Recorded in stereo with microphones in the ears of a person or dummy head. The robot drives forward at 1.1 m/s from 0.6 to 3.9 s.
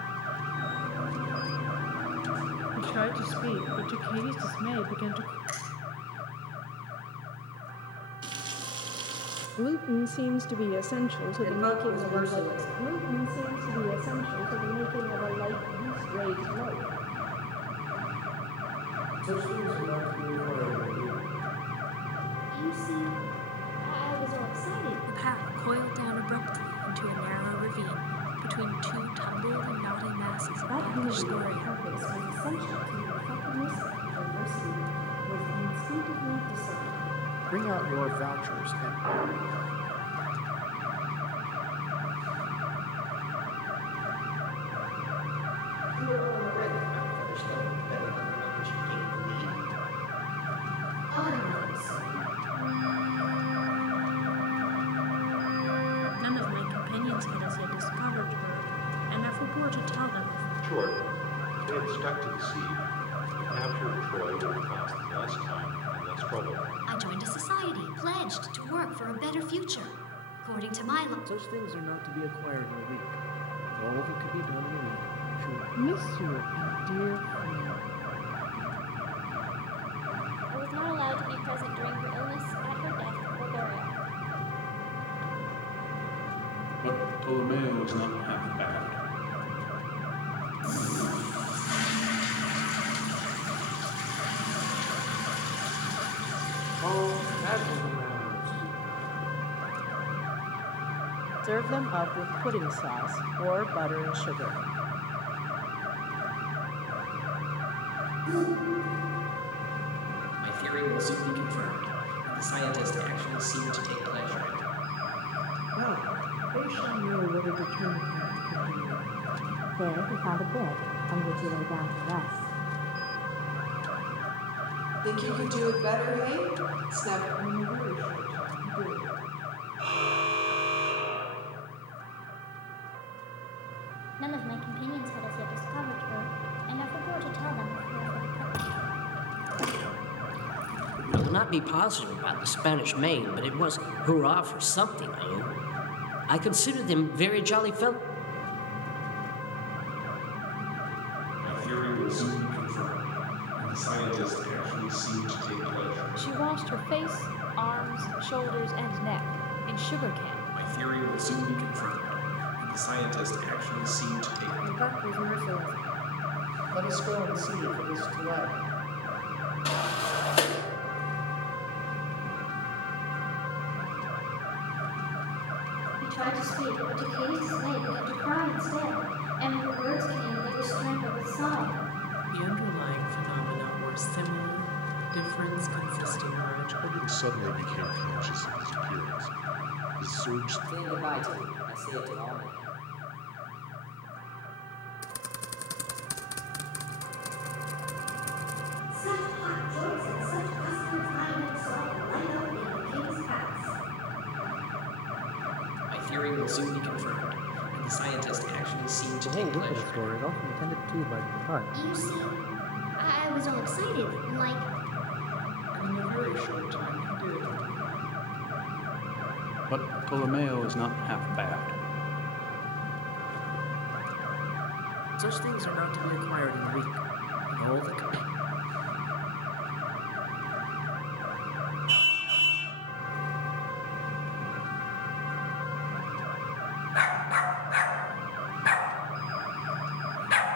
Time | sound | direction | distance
2.8 | a woman speaking | 45° left (ahead or behind) | 1.0 m
5.5 | a finger snap | 5° right (ahead or behind) | 6.5 m
8.2 | a running tap | 25° right (ahead or behind) | 0.8 m
9.6 | a woman speaking | 25° left (ahead or behind) | 0.6 m
11.4 | a woman speaking | 50° right (ahead or behind) | 3.5 m
12.8 | a woman speaking | 5° right (ahead or behind) | 2 m
19.2 | a man speaking | 25° left (ahead or behind) | 9.5 m
22.5 | a woman speaking | 40° left (ahead or behind) | 1.9 m
25.1 | a woman speaking | 70° right (ahead or behind) | 0.5 m
30.7 | a woman speaking | 20° right (ahead or behind) | 3.5 m
37.5 | a man speaking | 10° left (ahead or behind) | 1.7 m
39.0 | a clunk | 20° right (ahead or behind) | 1.1 m
46.0 | a man speaking | 55° left (ahead or behind) | 6.5 m
51.1 | a woman speaking | 60° right (ahead or behind) | 8 m
52.5 | a flute | 60° right (ahead or behind) | 1.3 m
56.2 | a woman speaking | 60° right (ahead or behind) | 1.3 m
60.6 | a man speaking | 5° left (ahead or behind) | 5 m
66.9 | a woman speaking | 75° left (ahead or behind) | 2 m
71.3 | a man speaking | 45° right (ahead or behind) | 1.0 m
75.8 | a woman speaking | 30° left (ahead or behind) | 0.5 m
80.5 | a woman speaking | 25° right (ahead or behind) | 1.9 m
86.8 | a man speaking | 50° left (ahead or behind) | 4.5 m
90.6 | a toilet flushing | 85° left | 3.5 m
96.8 | a man speaking | 15° left (ahead or behind) | 4 m
101.4 | a woman speaking | 5° right (ahead or behind) | 1.0 m
108.3 | a shout | 25° right (ahead or behind) | 1.9 m
110.4 | a man speaking | 70° right (ahead or behind) | 4 m
115.8 | a woman speaking | 50° right (ahead or behind) | 1.6 m
119.7 | a woman speaking | 15° right (ahead or behind) | 1.7 m
125.0 | a woman speaking | 30° right (ahead or behind) | 6.5 m
127.4 | a woman speaking | 45° left (ahead or behind) | 2.5 m
129.8 | a car horn | 30° right (ahead or behind) | 8.5 m
134.2 | a woman speaking | 20° left (ahead or behind) | 3 m
138.5 | chewing | 15° right (ahead or behind) | 6 m
141.2 | a man speaking | 45° left (ahead or behind) | 1.6 m
151.4 | a man speaking | 75° left (ahead or behind) | 4.5 m
156.2 | a woman speaking | 30° left (ahead or behind) | 1.2 m
160.5 | a man speaking | 80° right | 4 m
164.6 | a woman speaking | 40° left (ahead or behind) | 1.8 m
166.7 | a man speaking | 25° right (ahead or behind) | 4 m
169.7 | a sliding door | 35° left (ahead or behind) | 3.5 m
176.0 | a woman speaking | 20° left (ahead or behind) | 6.5 m
182.3 | a woman speaking | 80° left | 2 m
186.8 | a man speaking | 60° right (ahead or behind) | 0.9 m
190.7 | a man speaking | 20° right (ahead or behind) | 5 m
195.0 | typing on a keyboard | 20° left (ahead or behind) | 0.7 m
198.9 | a woman speaking | 35° left (ahead or behind) | 10 m
205.9 | a man speaking | 65° left (ahead or behind) | 4.5 m
209.2 | a man speaking | 15° right (ahead or behind) | 0.8 m
211.7 | a woman speaking | 45° right (ahead or behind) | 2 m
215.7 | a woman speaking | 65° left (ahead or behind) | 3 m
219.7 | a man speaking | 5° left (ahead or behind) | 1.9 m
225.2 | a man speaking | 75° left (ahead or behind) | 1.3 m
228.1 | a whoosh | 45° right (ahead or behind) | 0.9 m
231.9 | a car horn | 15° right (ahead or behind) | 3 m
236.9 | a dog barking | 60° left (ahead or behind) | 3.5 m